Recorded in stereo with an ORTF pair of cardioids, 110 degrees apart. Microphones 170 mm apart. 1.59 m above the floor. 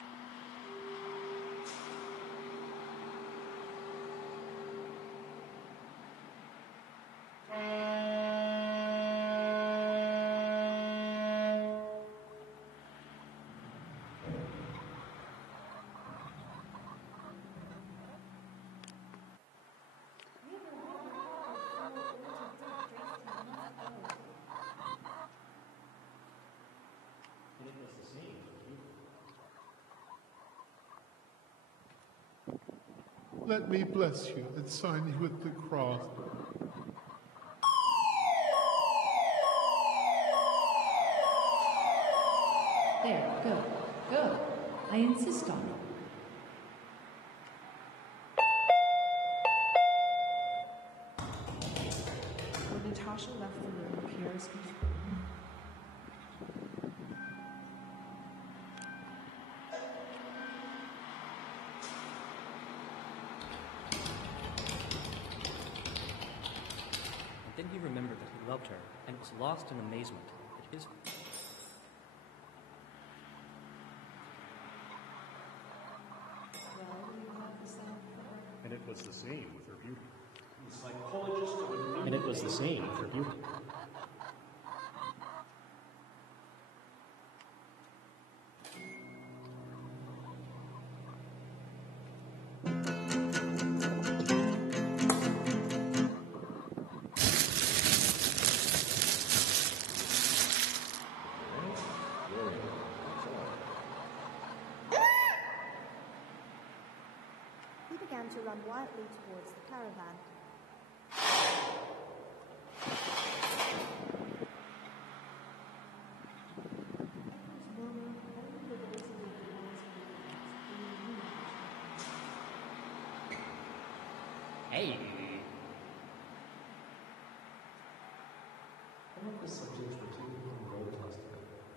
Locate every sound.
0.6 s a flute: 15° right, 3.5 m
7.5 s a violin: 10° right, 2 m
13.5 s a sliding door: 45° left, 3.5 m
20.4 s a woman speaking: 40° right, 2.5 m
24.1 s crushing: 60° left, 0.6 m
27.6 s a man speaking: 30° left, 1.9 m
33.5 s a man speaking: 55° right, 0.7 m
37.6 s a fire alarm: 65° left, 3 m
43.0 s a woman speaking: 45° right, 1.6 m
48.4 s a chime: 5° left, 0.6 m
51.2 s a clap: 70° left, 4.5 m
52.7 s a woman speaking: straight ahead, 1.6 m
54.8 s a splash: 10° right, 0.5 m
57.0 s a bell: 40° left, 5 m
59.7 s a cowbell: 15° left, 4 m
63.4 s typing on a keyboard: 40° left, 2 m
67.5 s a man speaking: 70° left, 0.6 m
71.0 s cutlery clinking: 10° right, 3 m
76.7 s a woman speaking: 35° left, 1.9 m
78.6 s a man speaking: 15° left, 0.9 m
80.6 s a man speaking: 5° right, 4 m
82.0 s a man speaking: 25° right, 0.9 m
88.6 s a microwave: 45° right, 3 m
92.7 s a guitar: straight ahead, 0.6 m
95.1 s tapping: 15° left, 1.5 m
97.2 s crumpling: 65° right, 0.7 m
101.2 s a man speaking: 35° left, 1.8 m
104.9 s a baby crying: 40° right, 1.0 m
107.9 s a woman speaking: 15° right, 0.9 m
111.1 s a rattle: 10° left, 4.5 m
117.3 s a woman speaking: 30° left, 2.5 m
123.3 s a squeak: 70° right, 3 m
124.7 s a man speaking: 65° right, 0.9 m
129.2 s a man speaking: 25° left, 3.5 m